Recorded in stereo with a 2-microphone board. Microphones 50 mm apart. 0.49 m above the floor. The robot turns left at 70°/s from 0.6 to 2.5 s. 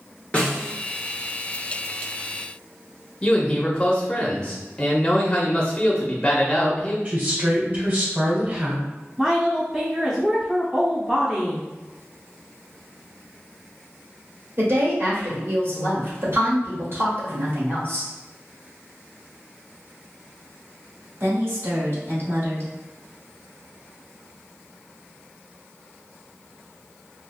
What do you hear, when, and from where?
0.3 s a snare drum: 25° left (ahead or behind), 1.0 m
3.2 s a man speaking: 20° left (ahead or behind), 0.8 m
7.0 s a woman speaking: 35° right (ahead or behind), 1.7 m
9.2 s a woman speaking: 10° right (ahead or behind), 0.7 m
14.6 s a woman speaking: 55° right (ahead or behind), 1.7 m
21.2 s a woman speaking: 65° right (ahead or behind), 1.8 m